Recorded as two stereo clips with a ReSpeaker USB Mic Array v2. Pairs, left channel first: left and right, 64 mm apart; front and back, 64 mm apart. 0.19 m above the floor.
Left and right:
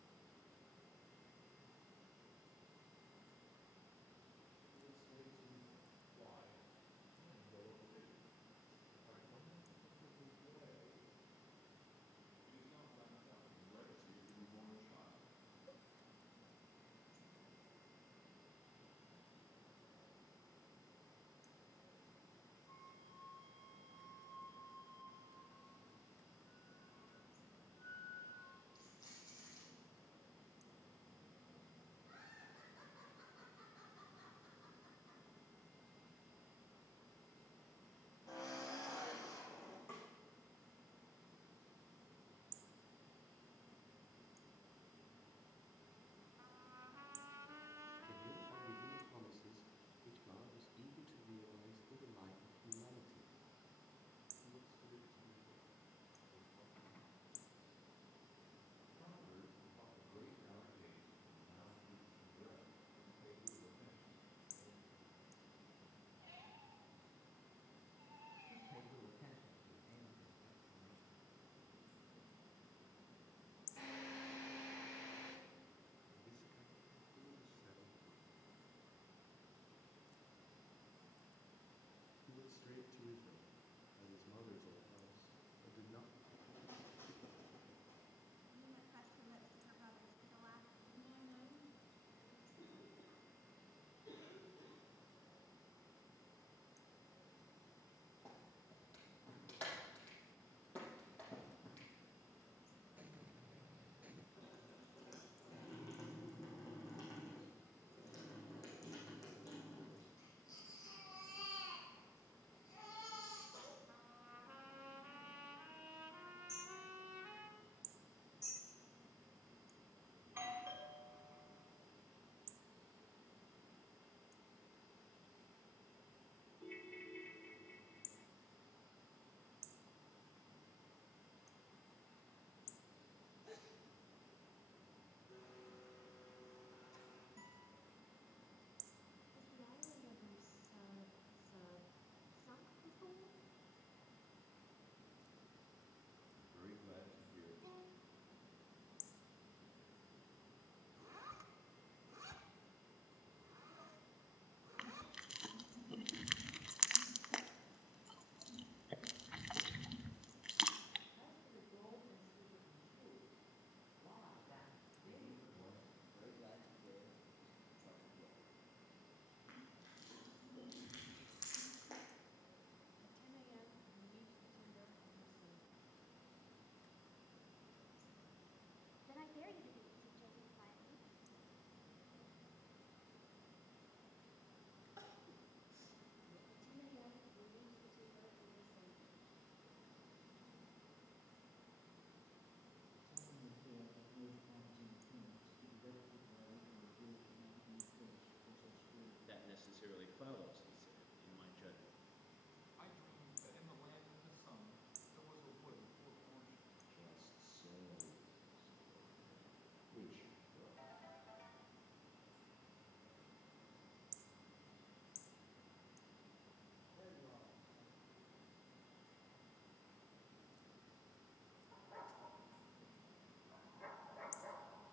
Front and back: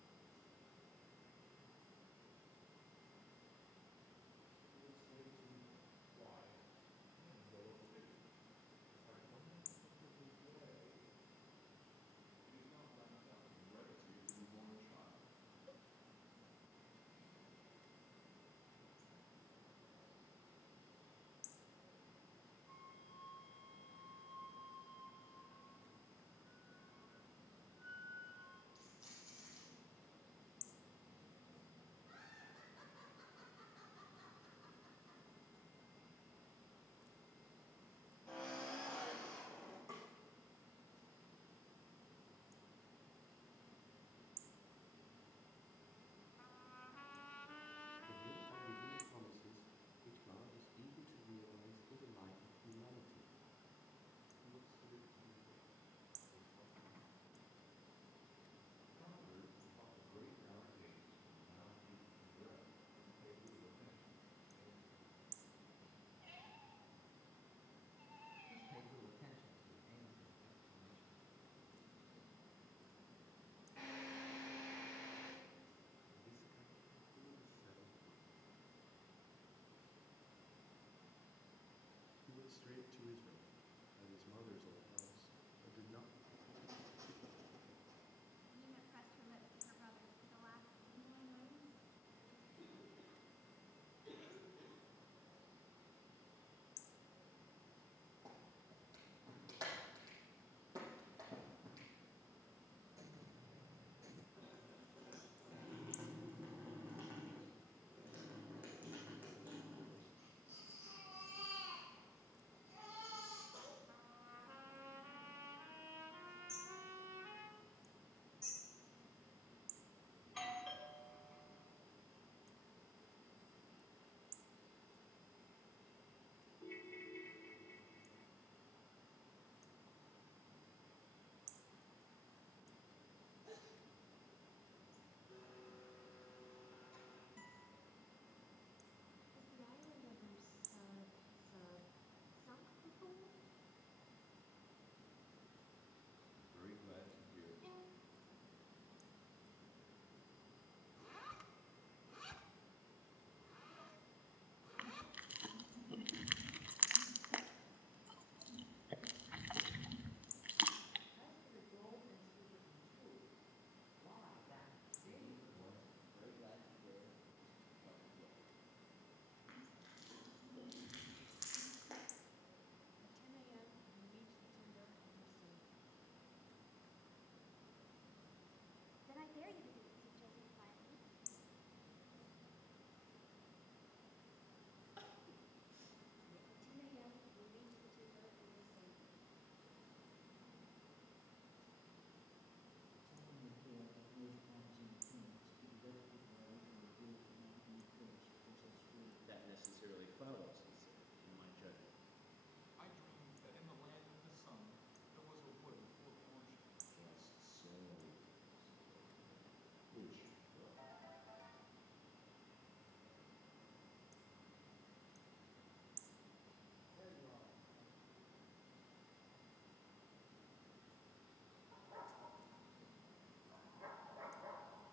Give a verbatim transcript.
The weight of divine promises with God is easy to realize in the life of humanity. What's the victory there? We're talking Proverbs will talk a great nowadays when the mouthpiece and the rest don't pay little attention to anything. Just pay little attention to Amos's explanation. Visca thirty-seven thirty. He went straight to his room, at his mother's old house, and did not. Nina pressed her lips to her brother's for the last evening alone. Has the island ever sub, sub, sunk before? I'm very glad to hear it. As for the gold and silver and jewels, why, that's very good. One, I'm very glad to hear that this is a part of gold. At ten a.m. we reached the timber and were safe. Then I dare you to do it, said Josie quietly. At ten a.m. we reached the timber and were safe. Someone was here at no part in appearance to direct the party or appear to want me fetched for such good. That necessarily follows, he said, in my judgment. I dreamed that in the land of the sun there was a wood full of orange trees. Just so, says Archimede. Which what? There you are, Master Peter.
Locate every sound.
4.7 s a man speaking: 65° left, 6 m
6.2 s a man speaking: 110° left, 3.5 m
12.4 s a man speaking: 60° left, 5 m
15.7 s a cowbell: 120° left, 0.9 m
22.7 s a flute: 105° left, 2.5 m
28.8 s keys jangling: 105° left, 5.5 m
32.0 s laughter: 100° left, 7.5 m
38.3 s a drill: 75° left, 4 m
39.9 s a snare drum: 140° left, 5.5 m
46.4 s a trumpet: 70° right, 1.1 m
48.0 s a man speaking: 10° right, 1.6 m
54.4 s a man speaking: 150° left, 7.5 m
56.8 s a gunshot: 140° left, 1.1 m
58.9 s a man speaking: 65° left, 7 m
63.0 s a man speaking: 135° left, 4 m
66.2 s a squeak: 125° right, 3 m
68.5 s a man speaking: 115° left, 1.6 m
73.8 s a drill: 75° left, 7.5 m
76.1 s a man speaking: 15° left, 1.8 m
82.3 s a man speaking: 95° left, 2 m
86.1 s breathing: 145° left, 3 m
88.5 s a woman speaking: 115° right, 1.6 m
90.7 s a woman speaking: 35° left, 4 m
92.5 s a cough: 95° left, 3.5 m
98.2 s a clap: 155° left, 6 m
103.0 s an explosion: 150° right, 0.7 m
104.4 s dripping: 115° left, 5.5 m
110.2 s a baby crying: 120° left, 5.5 m
113.9 s a trumpet: 155° right, 2.0 m
116.5 s hammering: 80° left, 8.5 m
120.2 s a doorbell: 95° right, 2 m
126.6 s a ringtone: 30° left, 0.6 m
133.4 s a sneeze: 175° right, 2.5 m
135.3 s a blender: 75° left, 3 m
137.4 s a guitar: 115° right, 3 m
139.3 s a woman speaking: 65° left, 1.7 m
146.3 s a man speaking: 100° right, 1.7 m
147.6 s a violin: 115° right, 2.5 m
151.0 s a zipper: 80° right, 1.3 m
154.8 s crushing: 155° right, 0.6 m
161.2 s a woman speaking: 80° left, 4 m
164.3 s a man speaking: 40° left, 8 m
165.9 s a man speaking: 155° left, 6 m
169.5 s crushing: 95° left, 4 m
173.0 s a woman speaking: 105° left, 1.0 m
179.1 s a woman speaking: 130° left, 1.1 m
185.0 s crying: 130° right, 1.8 m
186.5 s a woman speaking: 95° left, 4 m
193.1 s a man speaking: 165° right, 3.5 m
199.3 s a man speaking: 170° left, 2 m
202.8 s a man speaking: 65° left, 1.9 m
206.9 s a man speaking: 175° left, 3.5 m
210.8 s a ringtone: 150° left, 3 m
216.9 s a man speaking: 75° left, 5.5 m
221.7 s a dog barking: 160° left, 1.6 m